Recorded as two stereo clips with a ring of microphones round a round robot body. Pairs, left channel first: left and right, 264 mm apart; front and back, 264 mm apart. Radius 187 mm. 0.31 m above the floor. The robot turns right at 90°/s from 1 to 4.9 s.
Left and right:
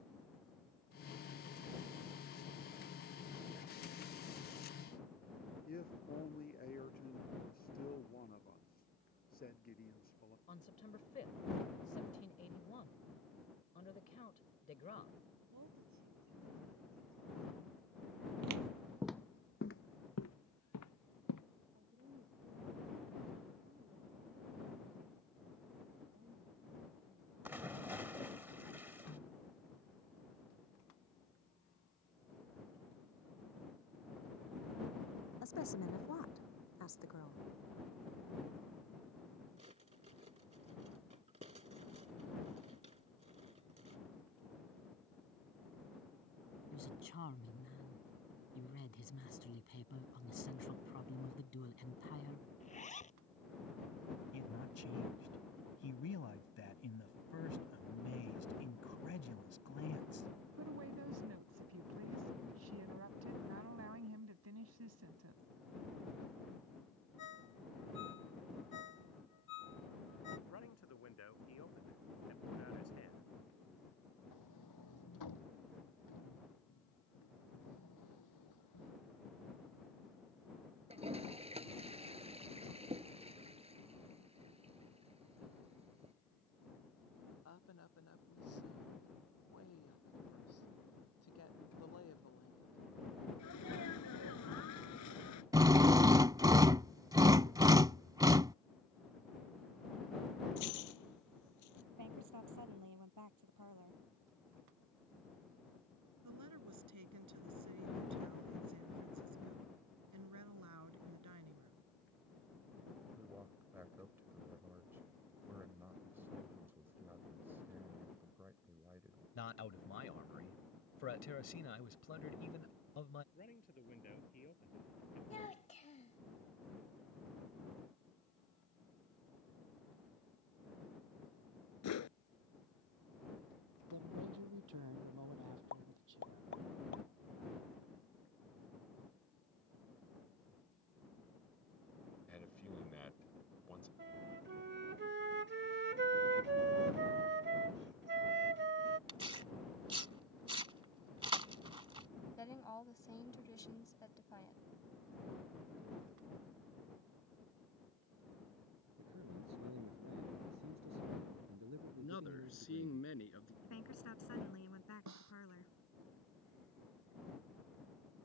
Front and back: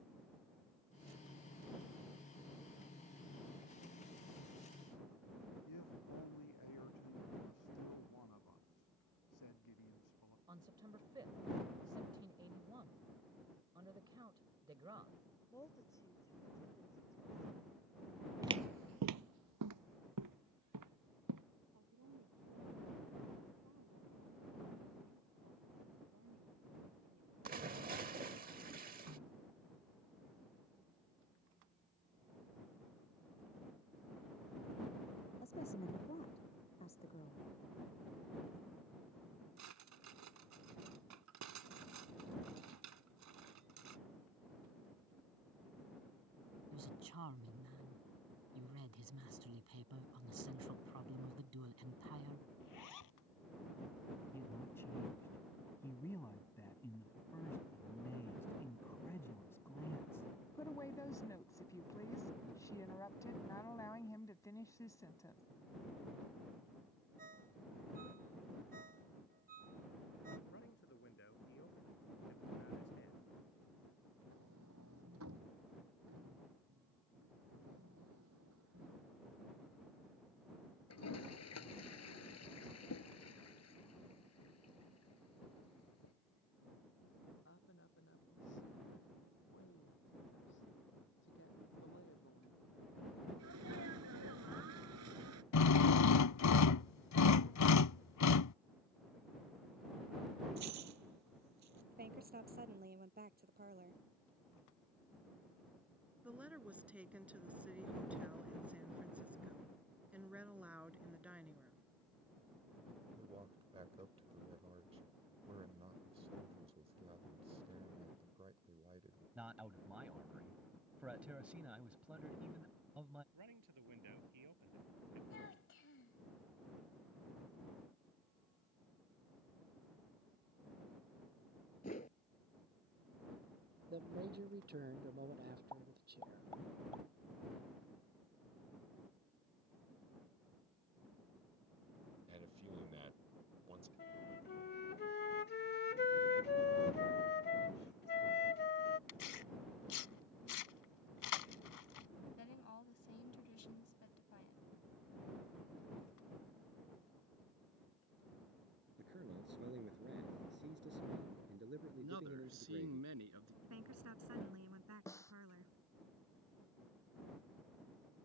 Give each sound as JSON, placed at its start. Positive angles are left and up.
{"t": 5.7, "sound": "a man speaking", "azimuth_deg": 35}
{"t": 10.5, "sound": "a man speaking", "azimuth_deg": 120}
{"t": 15.5, "sound": "a woman speaking", "azimuth_deg": -80}
{"t": 18.4, "sound": "footsteps", "azimuth_deg": -100}
{"t": 21.7, "sound": "a woman speaking", "azimuth_deg": -160}
{"t": 27.4, "sound": "a splash", "azimuth_deg": -165}
{"t": 29.1, "sound": "a snare drum", "azimuth_deg": 150}
{"t": 35.4, "sound": "a woman speaking", "azimuth_deg": 75}
{"t": 39.6, "sound": "a drawer", "azimuth_deg": -165}
{"t": 46.7, "sound": "a woman speaking", "azimuth_deg": 145}
{"t": 52.6, "sound": "a zipper", "azimuth_deg": 25}
{"t": 54.3, "sound": "a man speaking", "azimuth_deg": 80}
{"t": 60.5, "sound": "a woman speaking", "azimuth_deg": -75}
{"t": 67.2, "sound": "a ringtone", "azimuth_deg": 110}
{"t": 70.5, "sound": "a man speaking", "azimuth_deg": 65}
{"t": 74.3, "sound": "a sliding door", "azimuth_deg": 125}
{"t": 80.9, "sound": "a toilet flushing", "azimuth_deg": -25}
{"t": 87.5, "sound": "a woman speaking", "azimuth_deg": 60}
{"t": 93.4, "sound": "a sneeze", "azimuth_deg": 130}
{"t": 95.5, "sound": "a drill", "azimuth_deg": -15}
{"t": 100.6, "sound": "keys jangling", "azimuth_deg": 130}
{"t": 101.9, "sound": "a woman speaking", "azimuth_deg": -125}
{"t": 106.2, "sound": "a woman speaking", "azimuth_deg": -95}
{"t": 113.2, "sound": "a man speaking", "azimuth_deg": -160}
{"t": 119.3, "sound": "a man speaking", "azimuth_deg": 95}
{"t": 123.3, "sound": "a man speaking", "azimuth_deg": 160}
{"t": 125.3, "sound": "a child speaking", "azimuth_deg": 30}
{"t": 131.8, "sound": "a whoosh", "azimuth_deg": 70}
{"t": 133.9, "sound": "a man speaking", "azimuth_deg": -125}
{"t": 135.7, "sound": "a pop", "azimuth_deg": 70}
{"t": 142.3, "sound": "a man speaking", "azimuth_deg": 165}
{"t": 144.0, "sound": "a flute", "azimuth_deg": -45}
{"t": 149.1, "sound": "tearing paper", "azimuth_deg": -15}
{"t": 152.4, "sound": "a woman speaking", "azimuth_deg": 15}
{"t": 159.0, "sound": "a man speaking", "azimuth_deg": -135}
{"t": 162.0, "sound": "a man speaking", "azimuth_deg": 145}
{"t": 163.6, "sound": "a woman speaking", "azimuth_deg": 135}
{"t": 165.1, "sound": "a snare drum", "azimuth_deg": -80}